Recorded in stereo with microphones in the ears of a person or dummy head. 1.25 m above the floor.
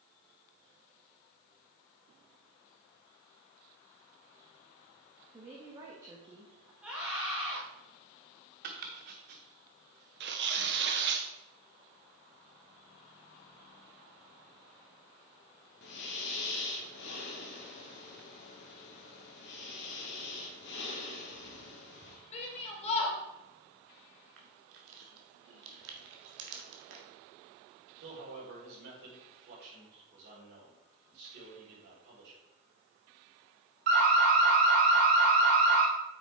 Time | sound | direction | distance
5.3 | a woman speaking | 20° right (ahead or behind) | 1.3 m
6.8 | a scream | 5° right (ahead or behind) | 1.5 m
8.6 | chopping | 50° right (ahead or behind) | 1.1 m
10.2 | tearing paper | 55° right (ahead or behind) | 0.8 m
15.8 | breathing | 65° left (ahead or behind) | 1.7 m
22.3 | a shout | 40° left (ahead or behind) | 2.5 m
24.4 | crushing | 70° right (ahead or behind) | 1.6 m
28.0 | a man speaking | 65° right (ahead or behind) | 4.5 m
33.9 | an alarm | 60° right (ahead or behind) | 2.5 m